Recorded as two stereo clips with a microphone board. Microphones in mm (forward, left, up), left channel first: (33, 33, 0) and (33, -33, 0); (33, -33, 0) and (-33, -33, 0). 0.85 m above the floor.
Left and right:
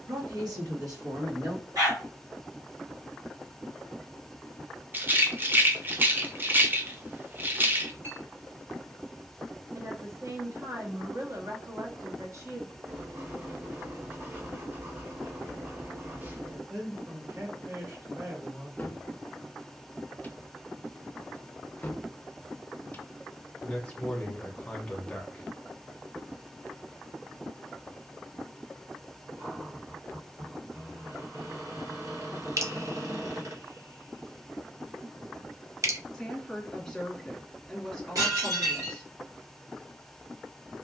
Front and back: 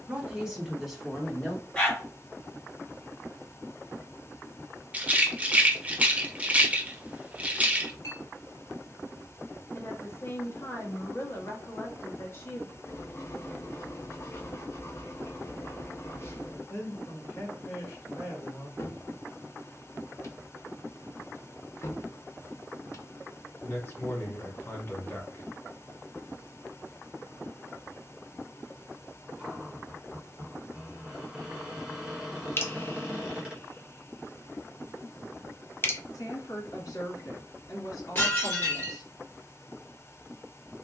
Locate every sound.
0.1 s a woman speaking: 110° right, 1.2 m; by 1.6 s 75° right, 1.6 m
1.8 s a dog barking: 70° right, 1.9 m
4.9 s a rattle: 125° right, 0.5 m
8.0 s a clink: 35° right, 2 m
9.8 s a woman speaking: 50° right, 1.1 m
12.9 s writing: 35° right, 0.8 m
16.7 s a man speaking: 55° right, 1.7 m
18.8 s a cupboard door: 30° left, 0.5 m
23.6 s a man speaking: 20° left, 1.2 m
29.4 s a cupboard door: 105° right, 1.1 m
32.6 s dripping: 50° right, 0.6 m
36.1 s a woman speaking: 5° left, 1.6 m
38.1 s dishes clattering: 55° right, 2.0 m